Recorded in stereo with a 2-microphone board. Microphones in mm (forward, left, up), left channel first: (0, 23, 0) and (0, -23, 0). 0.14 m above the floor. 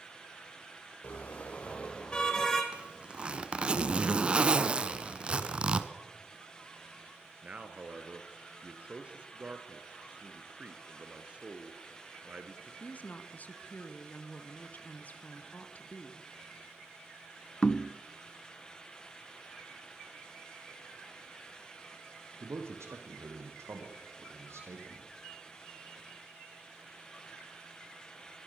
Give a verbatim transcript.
Now, however, the approach of darkness seemed to creep into my soul, and I became... She is not the superior young woman which Emma's friend ought to be. We both expected her in trouble, but were mistaken.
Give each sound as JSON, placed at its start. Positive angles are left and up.
{"t": 1.0, "sound": "a car horn", "side_deg": 40, "distance_m": 3.5}
{"t": 2.7, "sound": "a zipper", "side_deg": -20, "distance_m": 1.2}
{"t": 7.4, "sound": "a man speaking", "side_deg": -25, "distance_m": 2.5}
{"t": 12.8, "sound": "a woman speaking", "side_deg": 35, "distance_m": 1.6}
{"t": 17.6, "sound": "knocking", "side_deg": 25, "distance_m": 0.8}
{"t": 22.4, "sound": "a man speaking", "side_deg": -70, "distance_m": 5.5}